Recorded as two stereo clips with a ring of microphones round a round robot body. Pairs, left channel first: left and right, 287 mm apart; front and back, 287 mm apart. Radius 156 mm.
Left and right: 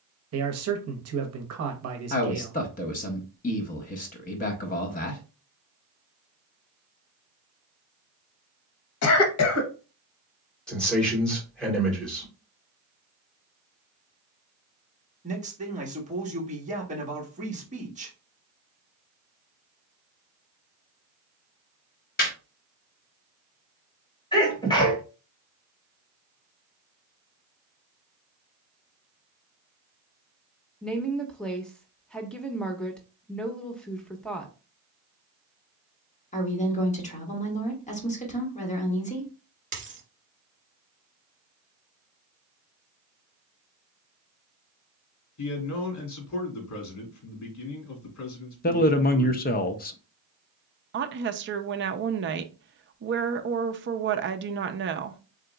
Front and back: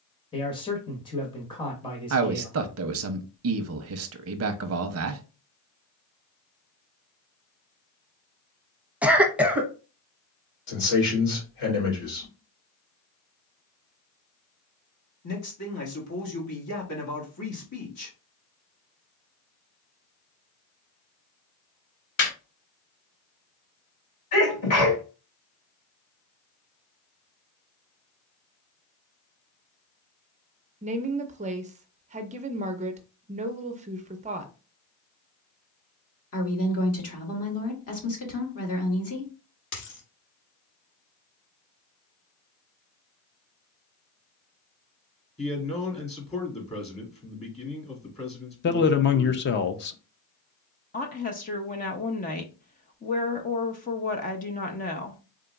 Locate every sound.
0.3 s a man speaking: 70° right, 1.0 m
2.1 s a man speaking: 150° left, 0.6 m
9.0 s a cough: 95° left, 0.8 m
10.7 s a man speaking: 5° left, 2.5 m
15.2 s a man speaking: 25° right, 1.5 m
22.2 s laughter: 30° left, 1.2 m
24.3 s a sneeze: 15° left, 3 m
30.8 s a woman speaking: 175° left, 0.5 m
36.3 s a woman speaking: 30° left, 1.7 m
39.7 s a dropped coin: 30° right, 1.5 m
45.4 s a man speaking: 70° left, 1.9 m
48.6 s a man speaking: 40° left, 0.6 m
50.9 s a woman speaking: 55° right, 0.5 m